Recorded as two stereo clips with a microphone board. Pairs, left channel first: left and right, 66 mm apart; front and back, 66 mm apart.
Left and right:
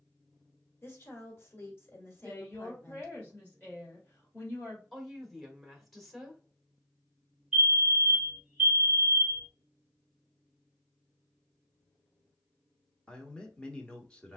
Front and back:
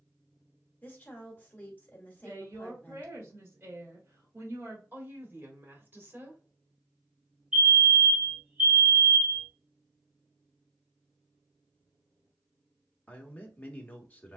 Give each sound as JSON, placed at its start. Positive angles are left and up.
{"t": 0.8, "sound": "a woman speaking", "azimuth_deg": 55, "distance_m": 1.3}
{"t": 2.2, "sound": "a woman speaking", "azimuth_deg": 140, "distance_m": 1.8}
{"t": 4.9, "sound": "a woman speaking", "azimuth_deg": 180, "distance_m": 1.1}
{"t": 7.5, "sound": "a fire alarm", "azimuth_deg": -155, "distance_m": 1.7}
{"t": 13.1, "sound": "a man speaking", "azimuth_deg": 35, "distance_m": 0.8}